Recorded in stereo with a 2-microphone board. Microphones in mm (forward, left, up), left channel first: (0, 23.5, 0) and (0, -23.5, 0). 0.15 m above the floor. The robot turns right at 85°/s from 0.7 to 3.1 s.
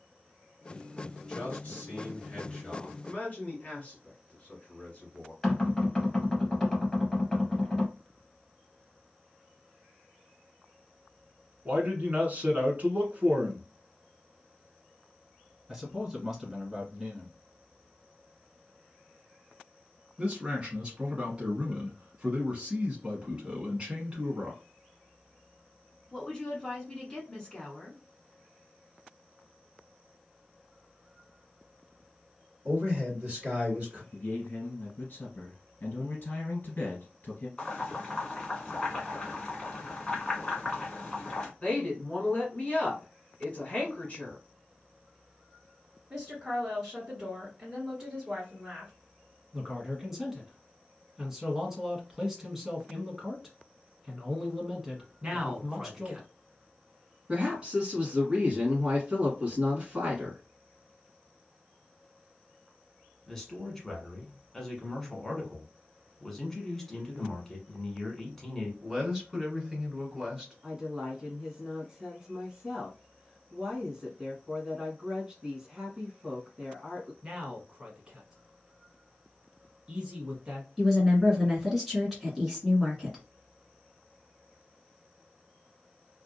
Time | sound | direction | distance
1.3 | a man speaking | 35° left | 2 m
3.0 | a man speaking | 35° left (ahead or behind) | 1.8 m
5.4 | knocking | 5° left (ahead or behind) | 1.4 m
11.7 | a man speaking | 35° right (ahead or behind) | 1.2 m
15.7 | a man speaking | centre (ahead or behind) | 1.7 m
20.2 | a man speaking | 20° right (ahead or behind) | 1.2 m
26.1 | a woman speaking | 15° left (ahead or behind) | 1.2 m
32.6 | a man speaking | 30° right (ahead or behind) | 2 m
34.1 | a man speaking | 45° left (ahead or behind) | 1.7 m
37.6 | boiling | 15° left (ahead or behind) | 1.4 m
41.6 | a woman speaking | 35° left (ahead or behind) | 1.8 m
46.1 | a woman speaking | 10° right (ahead or behind) | 1.8 m
49.5 | a man speaking | 5° right (ahead or behind) | 1.1 m
55.2 | a man speaking | 25° right (ahead or behind) | 1.1 m
57.3 | a woman speaking | 25° right (ahead or behind) | 1.5 m
63.3 | a man speaking | 10° left (ahead or behind) | 1.1 m
68.8 | a man speaking | 15° right (ahead or behind) | 1.7 m
70.6 | a woman speaking | 20° right (ahead or behind) | 1.2 m
77.2 | a man speaking | 20° right (ahead or behind) | 1.0 m
80.8 | a woman speaking | centre (ahead or behind) | 1.9 m